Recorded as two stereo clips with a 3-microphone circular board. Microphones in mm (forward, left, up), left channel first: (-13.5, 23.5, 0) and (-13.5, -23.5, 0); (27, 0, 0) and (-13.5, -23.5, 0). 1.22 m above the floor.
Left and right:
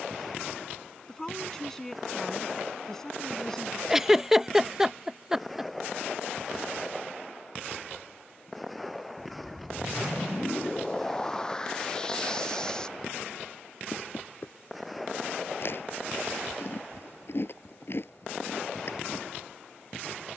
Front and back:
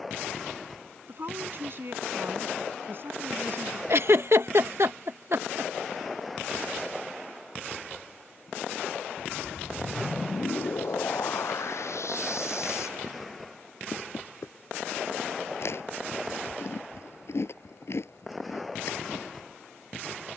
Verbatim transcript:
The following T-shirt is several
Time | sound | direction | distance
1.1 | a woman speaking | 170° left | ?
3.9 | a giggle | 170° right | ?
9.2 | a whoosh | 15° left | ?
13.9 | knocking | 50° left | ?
15.6 | chewing | 55° left | ?